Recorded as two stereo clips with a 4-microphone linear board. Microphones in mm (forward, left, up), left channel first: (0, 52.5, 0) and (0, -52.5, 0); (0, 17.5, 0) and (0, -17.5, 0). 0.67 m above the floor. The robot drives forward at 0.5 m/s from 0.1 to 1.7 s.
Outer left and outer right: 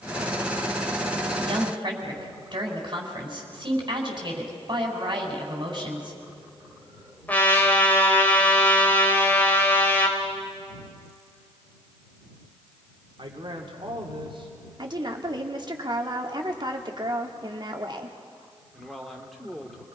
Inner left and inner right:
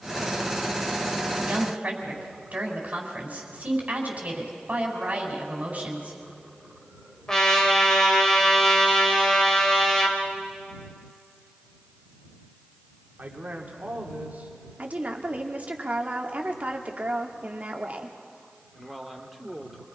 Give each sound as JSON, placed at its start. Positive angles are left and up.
{"t": 1.4, "sound": "a woman speaking", "side_deg": -45, "distance_m": 4.5}
{"t": 7.3, "sound": "a trumpet", "side_deg": 15, "distance_m": 3.0}
{"t": 13.2, "sound": "a man speaking", "side_deg": -50, "distance_m": 2.0}
{"t": 14.8, "sound": "a woman speaking", "side_deg": -45, "distance_m": 1.8}
{"t": 18.7, "sound": "a man speaking", "side_deg": 5, "distance_m": 2.5}